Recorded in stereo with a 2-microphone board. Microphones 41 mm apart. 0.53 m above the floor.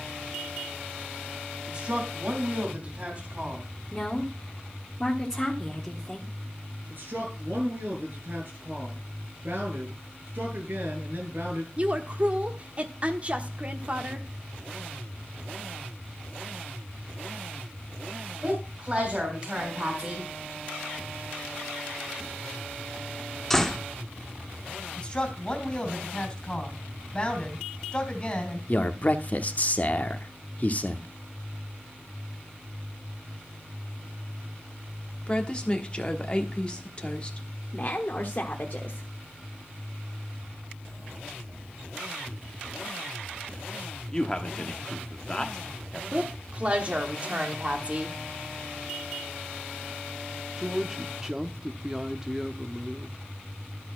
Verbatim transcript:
It struck one wheel of the detached car. No. Margaret's happy, I do think. It struck one wheel of the detached car, bounded, struck again, and then bounded. You are cruel and unjust, grandfather. With pleasure, returned Patsy. He struck one wheel of the detached car, bounded, struck again, and... Your breakfast, sir, he said. Spread this mixture over eight pieces of toast. Men or savages? You haven't any proof of that. With pleasure, returned Patsy. Georgie jumped at the idea of a move.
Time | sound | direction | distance
1.7 | a man speaking | 30° right (ahead or behind) | 3 m
3.9 | a woman speaking | 15° left (ahead or behind) | 1.5 m
6.9 | a man speaking | 50° right (ahead or behind) | 8 m
11.8 | a woman speaking | 35° right (ahead or behind) | 1.0 m
18.4 | a woman speaking | 30° right (ahead or behind) | 3.5 m
23.5 | a door slam | 5° left (ahead or behind) | 0.6 m
25.0 | a man speaking | 25° left (ahead or behind) | 2.5 m
28.7 | a man speaking | 40° left (ahead or behind) | 0.8 m
35.3 | a woman speaking | 25° left (ahead or behind) | 1.3 m
37.7 | a woman speaking | 40° left (ahead or behind) | 1.0 m
44.1 | a man speaking | 20° left (ahead or behind) | 0.7 m
46.1 | a woman speaking | 30° right (ahead or behind) | 1.4 m
50.6 | a woman speaking | 15° right (ahead or behind) | 0.6 m